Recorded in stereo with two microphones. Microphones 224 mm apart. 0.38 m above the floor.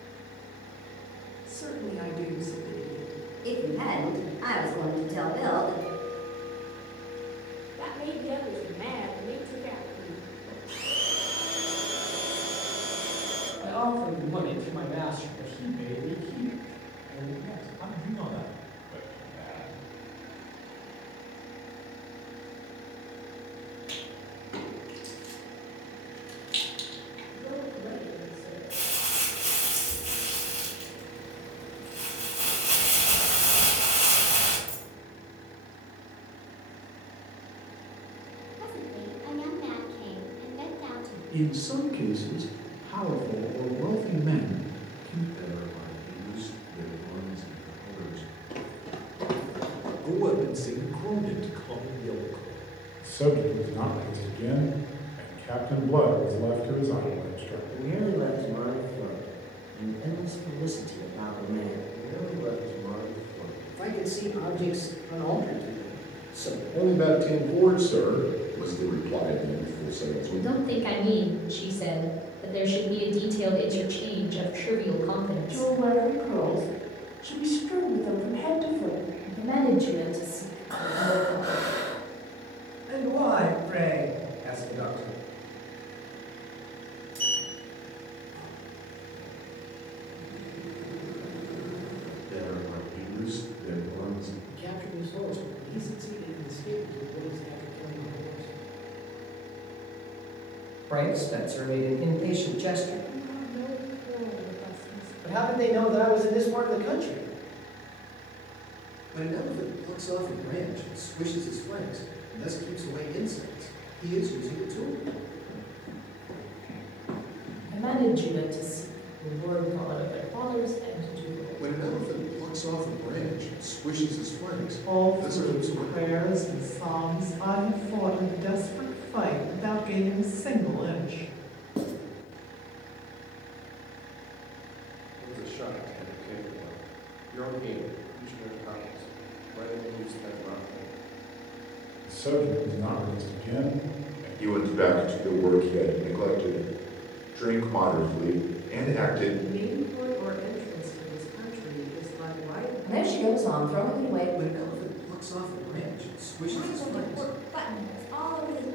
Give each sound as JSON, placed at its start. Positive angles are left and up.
{"t": 1.5, "sound": "a woman speaking", "side_deg": 20, "distance_m": 0.9}
{"t": 3.4, "sound": "a woman speaking", "side_deg": -15, "distance_m": 1.5}
{"t": 5.8, "sound": "a clink", "side_deg": -55, "distance_m": 1.3}
{"t": 7.8, "sound": "a woman speaking", "side_deg": -10, "distance_m": 0.8}
{"t": 10.7, "sound": "a blender", "side_deg": -65, "distance_m": 1.9}
{"t": 13.6, "sound": "a man speaking", "side_deg": -10, "distance_m": 1.7}
{"t": 17.4, "sound": "a man speaking", "side_deg": -20, "distance_m": 1.4}
{"t": 23.9, "sound": "a rattle", "side_deg": -60, "distance_m": 1.3}
{"t": 27.3, "sound": "a woman speaking", "side_deg": -30, "distance_m": 1.0}
{"t": 28.7, "sound": "crumpling", "side_deg": -30, "distance_m": 1.5}
{"t": 34.7, "sound": "a dropped coin", "side_deg": -80, "distance_m": 1.5}
{"t": 38.6, "sound": "a woman speaking", "side_deg": -25, "distance_m": 1.0}
{"t": 41.3, "sound": "a man speaking", "side_deg": -15, "distance_m": 1.0}
{"t": 45.4, "sound": "a man speaking", "side_deg": -25, "distance_m": 1.3}
{"t": 48.5, "sound": "running footsteps", "side_deg": 40, "distance_m": 0.5}
{"t": 50.0, "sound": "a man speaking", "side_deg": 0, "distance_m": 0.8}
{"t": 53.0, "sound": "a man speaking", "side_deg": 10, "distance_m": 0.9}
{"t": 57.7, "sound": "a man speaking", "side_deg": -30, "distance_m": 0.9}
{"t": 61.9, "sound": "a man speaking", "side_deg": -25, "distance_m": 1.1}
{"t": 63.7, "sound": "a man speaking", "side_deg": 15, "distance_m": 0.8}
{"t": 66.7, "sound": "a man speaking", "side_deg": 10, "distance_m": 1.1}
{"t": 70.4, "sound": "a woman speaking", "side_deg": 15, "distance_m": 1.0}
{"t": 75.5, "sound": "a woman speaking", "side_deg": 15, "distance_m": 1.2}
{"t": 79.3, "sound": "a woman speaking", "side_deg": -45, "distance_m": 1.8}
{"t": 80.7, "sound": "breathing", "side_deg": 15, "distance_m": 1.1}
{"t": 82.9, "sound": "a man speaking", "side_deg": -55, "distance_m": 1.9}
{"t": 87.2, "sound": "a sliding door", "side_deg": -60, "distance_m": 0.6}
{"t": 92.3, "sound": "a man speaking", "side_deg": -40, "distance_m": 1.8}
{"t": 94.5, "sound": "a man speaking", "side_deg": 30, "distance_m": 0.9}
{"t": 100.9, "sound": "a man speaking", "side_deg": -25, "distance_m": 1.3}
{"t": 103.1, "sound": "a woman speaking", "side_deg": -15, "distance_m": 1.2}
{"t": 105.2, "sound": "a man speaking", "side_deg": 0, "distance_m": 1.4}
{"t": 109.1, "sound": "a man speaking", "side_deg": -45, "distance_m": 1.9}
{"t": 115.1, "sound": "running footsteps", "side_deg": -55, "distance_m": 1.1}
{"t": 117.6, "sound": "a woman speaking", "side_deg": 20, "distance_m": 1.2}
{"t": 121.6, "sound": "a man speaking", "side_deg": -15, "distance_m": 0.9}
{"t": 124.9, "sound": "a woman speaking", "side_deg": -25, "distance_m": 1.6}
{"t": 131.8, "sound": "writing", "side_deg": -25, "distance_m": 0.8}
{"t": 135.2, "sound": "a man speaking", "side_deg": -20, "distance_m": 0.8}
{"t": 142.1, "sound": "a man speaking", "side_deg": -45, "distance_m": 1.8}
{"t": 144.4, "sound": "a man speaking", "side_deg": 5, "distance_m": 0.8}
{"t": 149.4, "sound": "a woman speaking", "side_deg": -10, "distance_m": 1.5}
{"t": 152.8, "sound": "a woman speaking", "side_deg": 15, "distance_m": 1.4}
{"t": 154.4, "sound": "a man speaking", "side_deg": -25, "distance_m": 1.7}
{"t": 156.5, "sound": "a woman speaking", "side_deg": 25, "distance_m": 0.8}